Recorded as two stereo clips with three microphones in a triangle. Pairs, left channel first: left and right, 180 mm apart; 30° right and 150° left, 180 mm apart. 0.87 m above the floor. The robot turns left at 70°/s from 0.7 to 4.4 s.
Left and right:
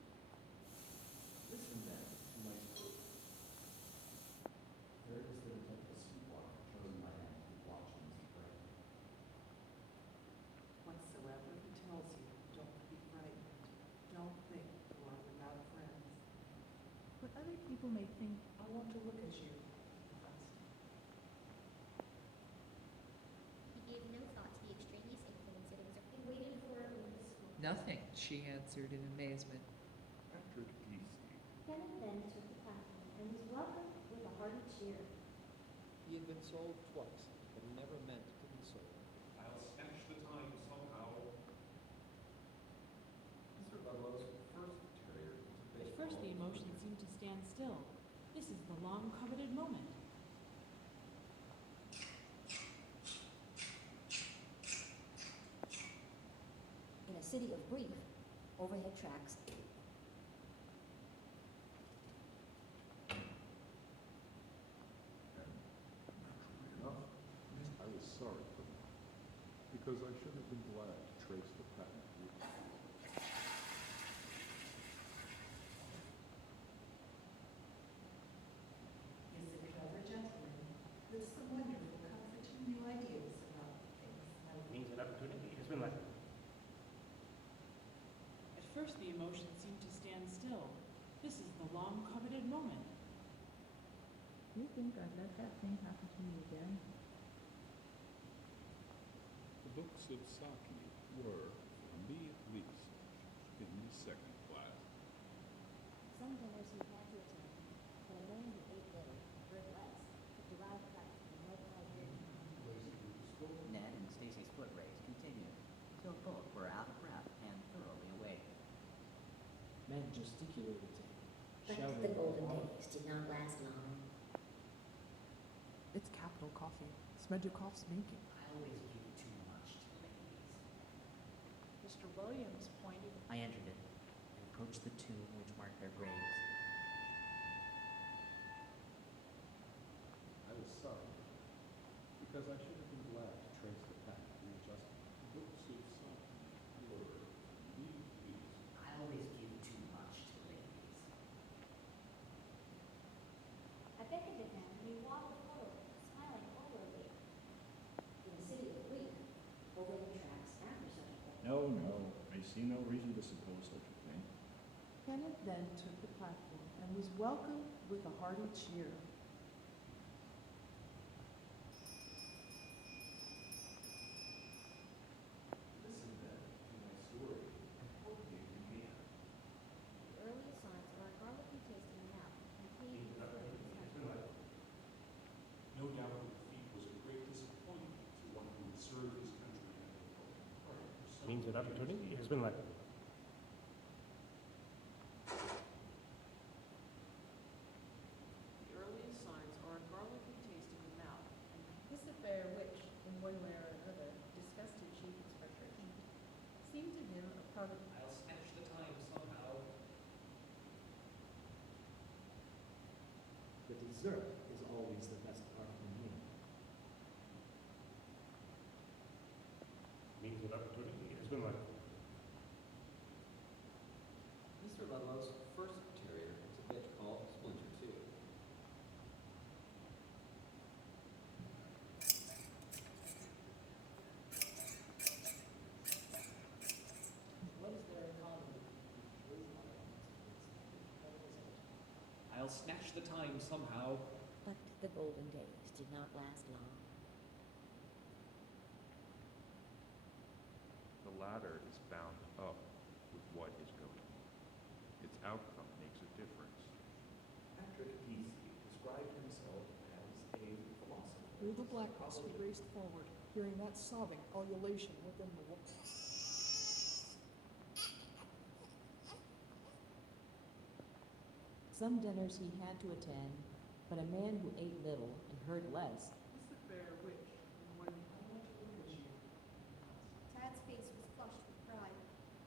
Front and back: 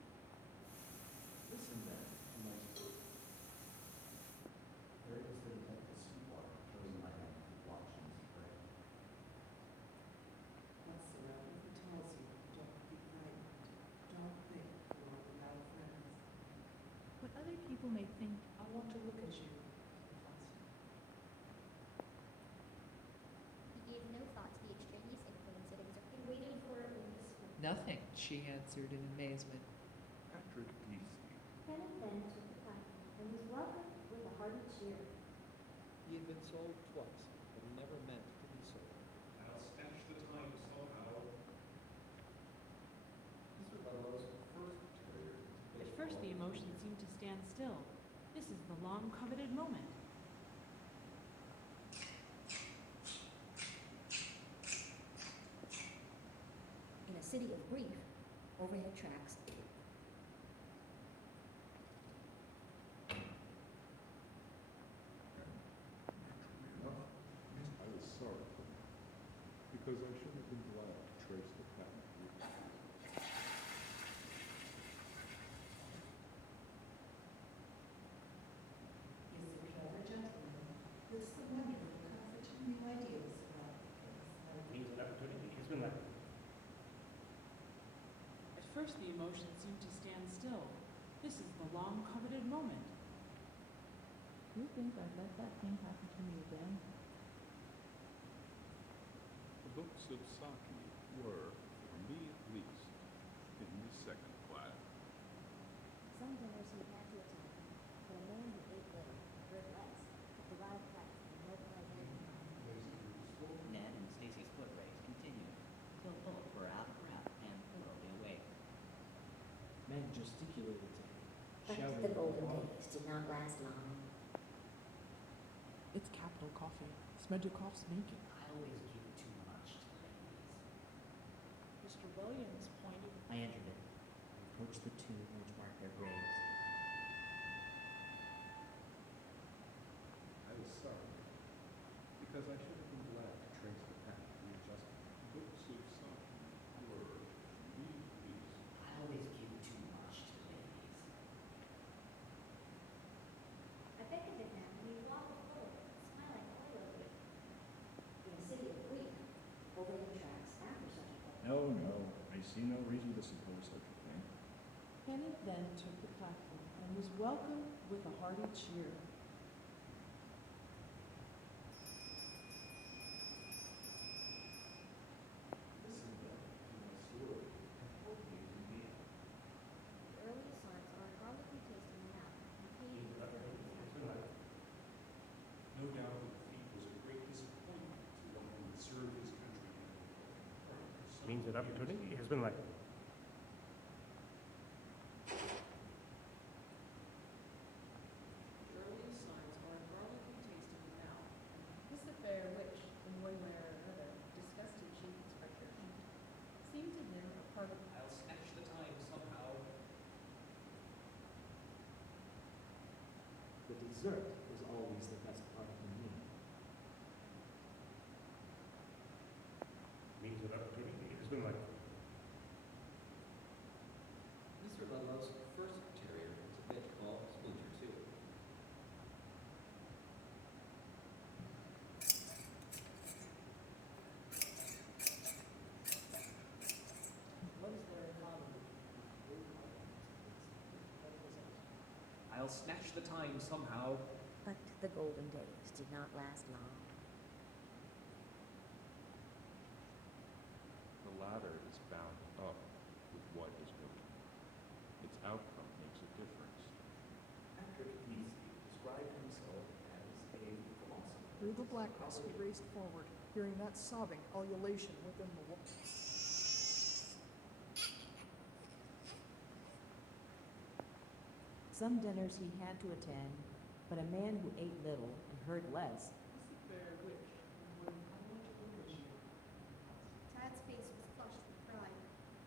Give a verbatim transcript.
Listen then to my word. There is the temple seawater chosen by him who watches and pray. Whatsoever he tells you, don't be frightened. Don't think you are without friends. What other people may think, I want to look at you. He gave no thought to the extraneous influence it exerted. He waited for a whisper. Nothing, she answered in amazement. After the feast, Kenneth then took the packet and was welcomed with a hearty cheer. He had been sold twice, but he never meant to be sold. I'll snatch the time somehow. Mister Bedloe's first terrier. At first the emotion seemed to stand still. This is the long-coveted moment. In a city of grief, overhead tracks. I was sorry for him, because I should have been glad to trace the patent route. He is a clever gentleman with some wonderful, comforting new ideas about things. It means an opportunity has been left. At first the emotion seemed to stand still. This is the long-coveted moment. Do you think I'd let that thing happen to me again? The books of Saki were, for me at least, in the second class. Some dinners he had to attend, but a man who ate little, heard less, derived less, and no pleasure. Ned and Stacy's foot race continued, till both were out of breath and thoroughly awake. Men gesticulated to him, shouted. But the golden days did not last long. It's capital coffee. Smedjakov's making. I always give too much to ladies. Mister Williams pointed. I entered it and approached the tomb which marked their graves. I was sorry, because I should have been glad to trace the path to readjust. Books of Saki were these. I always give too much to ladies. I beckoned to him and we walked forward, smiling awkwardly. In a city of grief, overhead tracks after such a thing. No, no, I see no reason to suppose such a thing. Kenneth then took the platform and was welcomed with a hearty cheer. Listen then to my story and hope you can be it. The earliest sonnets are a garlicky taste in the mouth and came to the No doubt the defeat was a great disappointment to one who had served his country and had means that opportunity has been left. The earliest signs are a garlicky taste in the mouth, and this affair which, in one way or another, disgusted Jenkins Frederick, seemed to him a part of I'll snatch the time somehow. The dessert is always the best part of the meal. Means that opportunity has been left. Mister Ludlow's first terrier was a bitch called Splinter, too. What is there in common with I'll snatch the time somehow. But the golden days did not last long. The ladder is bound up with what is going on. Its outcome makes a difference. Patrick Easy described himself as a philosopher. Through the blackness he raced forward, hearing that sobbing ululation within the walls. Some dinners he had to attend, but a man who ate little and heard less. Tad's face was flushed with pride.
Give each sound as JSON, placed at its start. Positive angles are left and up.
{"t": 1.4, "sound": "a man speaking", "azimuth_deg": -75, "distance_m": 3.0}
{"t": 2.8, "sound": "a cowbell", "azimuth_deg": 10, "distance_m": 2.5}
{"t": 4.9, "sound": "a man speaking", "azimuth_deg": 45, "distance_m": 4.5}
{"t": 10.8, "sound": "a woman speaking", "azimuth_deg": 175, "distance_m": 2.5}
{"t": 17.2, "sound": "a woman speaking", "azimuth_deg": 65, "distance_m": 0.7}
{"t": 18.6, "sound": "a woman speaking", "azimuth_deg": 60, "distance_m": 3.5}
{"t": 23.8, "sound": "a woman speaking", "azimuth_deg": -105, "distance_m": 1.4}
{"t": 26.1, "sound": "a woman speaking", "azimuth_deg": 60, "distance_m": 6.5}
{"t": 27.6, "sound": "a woman speaking", "azimuth_deg": -70, "distance_m": 0.8}
{"t": 30.3, "sound": "a man speaking", "azimuth_deg": -125, "distance_m": 1.2}
{"t": 31.7, "sound": "a woman speaking", "azimuth_deg": 45, "distance_m": 1.8}
{"t": 36.1, "sound": "a man speaking", "azimuth_deg": -50, "distance_m": 0.7}
{"t": 39.4, "sound": "a man speaking", "azimuth_deg": 165, "distance_m": 6.0}
{"t": 43.5, "sound": "a man speaking", "azimuth_deg": 90, "distance_m": 4.5}
{"t": 45.8, "sound": "a woman speaking", "azimuth_deg": -110, "distance_m": 0.9}
{"t": 51.9, "sound": "chewing", "azimuth_deg": -135, "distance_m": 3.0}
{"t": 57.1, "sound": "a woman speaking", "azimuth_deg": 155, "distance_m": 1.0}
{"t": 59.5, "sound": "a drawer", "azimuth_deg": 30, "distance_m": 1.8}
{"t": 65.3, "sound": "a man speaking", "azimuth_deg": 140, "distance_m": 2.0}
{"t": 67.8, "sound": "a man speaking", "azimuth_deg": -30, "distance_m": 0.9}
{"t": 72.4, "sound": "a toilet flushing", "azimuth_deg": -60, "distance_m": 1.2}
{"t": 79.3, "sound": "a woman speaking", "azimuth_deg": 110, "distance_m": 6.5}
{"t": 84.7, "sound": "a man speaking", "azimuth_deg": -170, "distance_m": 1.8}
{"t": 88.6, "sound": "a woman speaking", "azimuth_deg": -145, "distance_m": 1.3}
{"t": 94.5, "sound": "a woman speaking", "azimuth_deg": 95, "distance_m": 0.6}
{"t": 99.6, "sound": "a man speaking", "azimuth_deg": 50, "distance_m": 0.6}
{"t": 106.1, "sound": "a woman speaking", "azimuth_deg": -145, "distance_m": 0.8}
{"t": 111.9, "sound": "a man speaking", "azimuth_deg": 145, "distance_m": 5.0}
{"t": 113.6, "sound": "a man speaking", "azimuth_deg": 20, "distance_m": 1.1}
{"t": 119.9, "sound": "a man speaking", "azimuth_deg": -40, "distance_m": 1.2}
{"t": 121.7, "sound": "a woman speaking", "azimuth_deg": -105, "distance_m": 2.5}
{"t": 125.9, "sound": "a woman speaking", "azimuth_deg": 135, "distance_m": 0.5}
{"t": 128.3, "sound": "a man speaking", "azimuth_deg": -125, "distance_m": 4.5}
{"t": 131.8, "sound": "a woman speaking", "azimuth_deg": 170, "distance_m": 1.0}
{"t": 133.3, "sound": "a man speaking", "azimuth_deg": 175, "distance_m": 1.1}
{"t": 135.9, "sound": "a trumpet", "azimuth_deg": 55, "distance_m": 5.0}
{"t": 140.5, "sound": "a man speaking", "azimuth_deg": 145, "distance_m": 1.0}
{"t": 145.2, "sound": "a man speaking", "azimuth_deg": -125, "distance_m": 1.5}
{"t": 148.8, "sound": "a man speaking", "azimuth_deg": -165, "distance_m": 5.0}
{"t": 154.0, "sound": "a woman speaking", "azimuth_deg": 140, "distance_m": 3.0}
{"t": 158.2, "sound": "a woman speaking", "azimuth_deg": -135, "distance_m": 2.5}
{"t": 161.4, "sound": "a man speaking", "azimuth_deg": -55, "distance_m": 0.8}
{"t": 165.1, "sound": "a woman speaking", "azimuth_deg": 20, "distance_m": 1.3}
{"t": 171.7, "sound": "a bell", "azimuth_deg": 155, "distance_m": 4.5}
{"t": 175.7, "sound": "a man speaking", "azimuth_deg": -170, "distance_m": 6.5}
{"t": 180.1, "sound": "a woman speaking", "azimuth_deg": 35, "distance_m": 1.0}
{"t": 182.9, "sound": "a man speaking", "azimuth_deg": 85, "distance_m": 5.5}
{"t": 185.7, "sound": "a man speaking", "azimuth_deg": 135, "distance_m": 4.0}
{"t": 191.2, "sound": "a man speaking", "azimuth_deg": 40, "distance_m": 0.6}
{"t": 195.3, "sound": "a gunshot", "azimuth_deg": 155, "distance_m": 0.6}
{"t": 198.6, "sound": "a woman speaking", "azimuth_deg": 175, "distance_m": 1.8}
{"t": 201.9, "sound": "a woman speaking", "azimuth_deg": 30, "distance_m": 1.3}
{"t": 207.9, "sound": "a man speaking", "azimuth_deg": -125, "distance_m": 5.0}
{"t": 213.7, "sound": "a man speaking", "azimuth_deg": -95, "distance_m": 1.8}
{"t": 220.2, "sound": "a man speaking", "azimuth_deg": 135, "distance_m": 1.6}
{"t": 224.6, "sound": "a man speaking", "azimuth_deg": 140, "distance_m": 2.5}
{"t": 231.4, "sound": "scissors", "azimuth_deg": -60, "distance_m": 0.9}
{"t": 237.5, "sound": "a man speaking", "azimuth_deg": -145, "distance_m": 2.5}
{"t": 242.3, "sound": "a man speaking", "azimuth_deg": -135, "distance_m": 1.5}
{"t": 244.4, "sound": "a woman speaking", "azimuth_deg": -135, "distance_m": 0.5}
{"t": 251.0, "sound": "a man speaking", "azimuth_deg": 165, "distance_m": 0.7}
{"t": 257.5, "sound": "a man speaking", "azimuth_deg": 45, "distance_m": 3.5}
{"t": 261.4, "sound": "a woman speaking", "azimuth_deg": -95, "distance_m": 0.7}
{"t": 265.7, "sound": "a baby crying", "azimuth_deg": 155, "distance_m": 0.8}
{"t": 271.7, "sound": "a woman speaking", "azimuth_deg": -90, "distance_m": 0.7}
{"t": 276.3, "sound": "a woman speaking", "azimuth_deg": 15, "distance_m": 2.0}
{"t": 278.1, "sound": "a woman speaking", "azimuth_deg": 70, "distance_m": 6.5}
{"t": 280.3, "sound": "a woman speaking", "azimuth_deg": 130, "distance_m": 1.7}